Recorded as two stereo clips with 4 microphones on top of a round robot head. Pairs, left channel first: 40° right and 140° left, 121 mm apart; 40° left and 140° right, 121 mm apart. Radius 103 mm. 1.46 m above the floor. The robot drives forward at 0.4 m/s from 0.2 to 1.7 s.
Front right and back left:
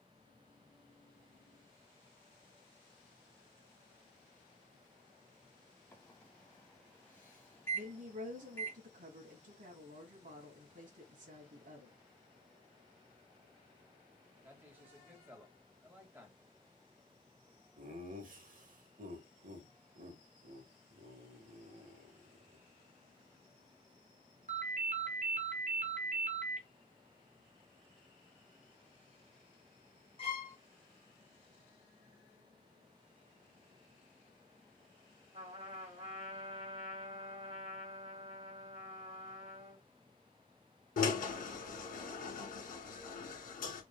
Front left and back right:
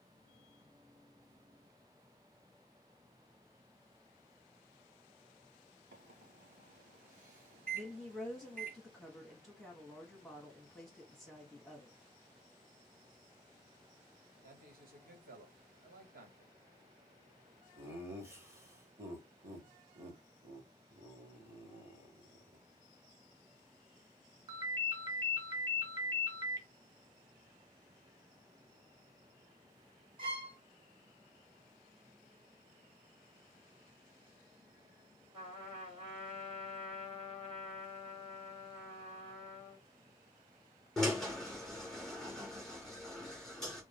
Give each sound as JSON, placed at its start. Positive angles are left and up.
{"t": 5.9, "sound": "a microwave", "azimuth_deg": -115, "distance_m": 1.6}
{"t": 7.7, "sound": "a woman speaking", "azimuth_deg": 130, "distance_m": 1.2}
{"t": 14.4, "sound": "a man speaking", "azimuth_deg": -145, "distance_m": 1.5}
{"t": 17.8, "sound": "laughter", "azimuth_deg": 150, "distance_m": 1.4}
{"t": 24.5, "sound": "a ringtone", "azimuth_deg": 165, "distance_m": 0.6}
{"t": 30.2, "sound": "a violin", "azimuth_deg": -90, "distance_m": 1.3}
{"t": 35.3, "sound": "a trumpet", "azimuth_deg": 175, "distance_m": 2.0}
{"t": 41.0, "sound": "a drill", "azimuth_deg": -45, "distance_m": 2.0}